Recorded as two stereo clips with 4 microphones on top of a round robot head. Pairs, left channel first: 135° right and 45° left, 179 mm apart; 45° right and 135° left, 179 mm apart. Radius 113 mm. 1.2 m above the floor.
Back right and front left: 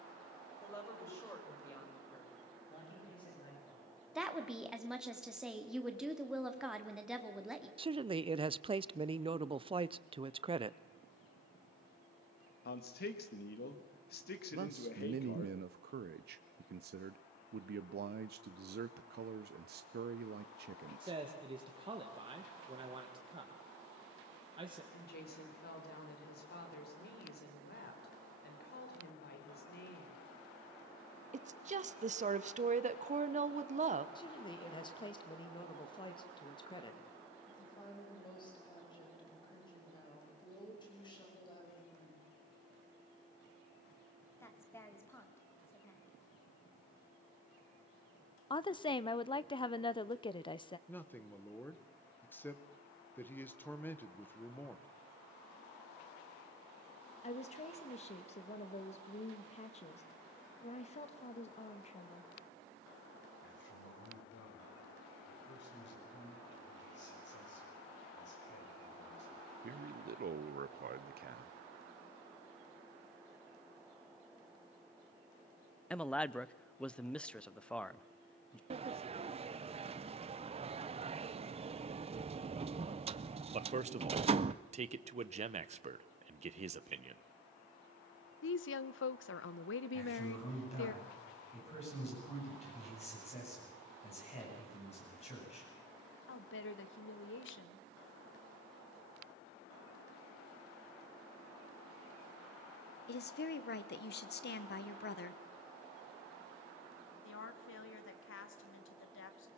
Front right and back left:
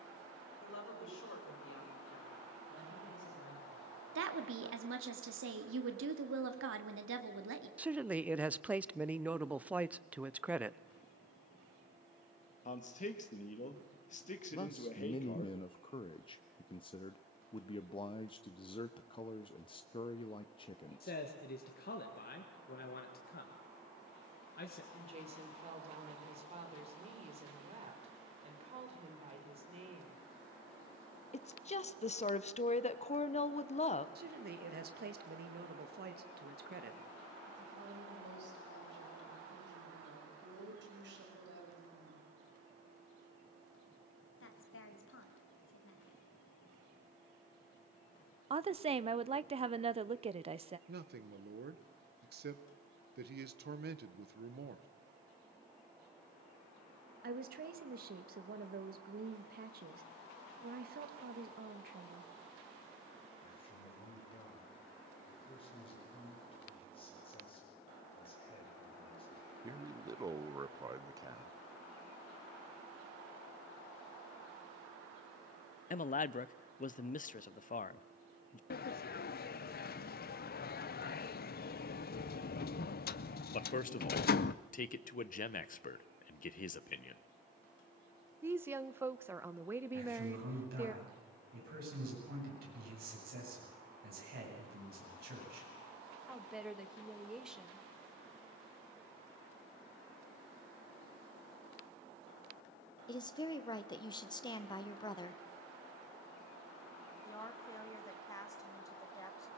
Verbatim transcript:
The level was short of the angry king, but he made his mind up. That would be as much as to say you would do the will of God when the devil would let you. Certainly, it has placed many notable flights to its credit. Hans takes the needle, sticks it Thus, into a hay many cart. Men of courage, he considered, would be obliged to desert the colors and scurry like chickens. He says it is to call it by when I want it to come. I said, and Jason fell down at his father's knees and wept, and called him by his name. It's just the sort of story that Coronel would love. Certainly, it has placed many notable flights to its credit. That's Barry's pond, said Matthew. All the same, I would like to have another look at it, I said. Nothing, my lord, except that he is tormented with remorse. I was tracing the shapes of one of those green patches where I felt Father's arm tremble. There shall be no doubt the persons upon whom he sets us his head belongs to. Very little, replied the cat. Emma Ladbruk was the mistress of the farm. But first of all, take it to a gem expert and get his opinion. These young folks are on the way to be married. After a long time, a person was appointed to be his successor as head of the Muslim church. How better the humiliation. It is very right that you should stand by your brother. The art failure that cast him into the depths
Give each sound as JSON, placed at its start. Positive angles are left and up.
{"t": 0.6, "sound": "a woman speaking", "azimuth_deg": -60, "distance_m": 7.0}
{"t": 2.7, "sound": "a man speaking", "azimuth_deg": -70, "distance_m": 7.5}
{"t": 4.2, "sound": "a woman speaking", "azimuth_deg": 135, "distance_m": 2.5}
{"t": 7.8, "sound": "a man speaking", "azimuth_deg": 60, "distance_m": 0.6}
{"t": 12.7, "sound": "a man speaking", "azimuth_deg": -100, "distance_m": 1.6}
{"t": 14.5, "sound": "a man speaking", "azimuth_deg": 15, "distance_m": 0.5}
{"t": 21.0, "sound": "a man speaking", "azimuth_deg": -15, "distance_m": 1.8}
{"t": 24.9, "sound": "a woman speaking", "azimuth_deg": -170, "distance_m": 4.0}
{"t": 31.3, "sound": "a woman speaking", "azimuth_deg": 0, "distance_m": 1.1}
{"t": 34.1, "sound": "a man speaking", "azimuth_deg": 165, "distance_m": 2.0}
{"t": 37.5, "sound": "a woman speaking", "azimuth_deg": 160, "distance_m": 6.0}
{"t": 44.4, "sound": "a woman speaking", "azimuth_deg": -55, "distance_m": 3.0}
{"t": 48.5, "sound": "a woman speaking", "azimuth_deg": 175, "distance_m": 0.7}
{"t": 50.9, "sound": "a man speaking", "azimuth_deg": 150, "distance_m": 1.3}
{"t": 57.2, "sound": "a woman speaking", "azimuth_deg": 170, "distance_m": 1.6}
{"t": 63.4, "sound": "a man speaking", "azimuth_deg": -110, "distance_m": 6.0}
{"t": 69.6, "sound": "a man speaking", "azimuth_deg": 65, "distance_m": 0.7}
{"t": 75.9, "sound": "a man speaking", "azimuth_deg": -50, "distance_m": 0.7}
{"t": 78.7, "sound": "a sliding door", "azimuth_deg": -10, "distance_m": 0.6}
{"t": 83.5, "sound": "a man speaking", "azimuth_deg": -5, "distance_m": 0.7}
{"t": 88.4, "sound": "a woman speaking", "azimuth_deg": -150, "distance_m": 0.7}
{"t": 89.9, "sound": "a man speaking", "azimuth_deg": 170, "distance_m": 9.0}
{"t": 96.3, "sound": "a woman speaking", "azimuth_deg": -140, "distance_m": 1.5}
{"t": 103.1, "sound": "a woman speaking", "azimuth_deg": -110, "distance_m": 1.1}
{"t": 107.2, "sound": "a woman speaking", "azimuth_deg": -120, "distance_m": 1.9}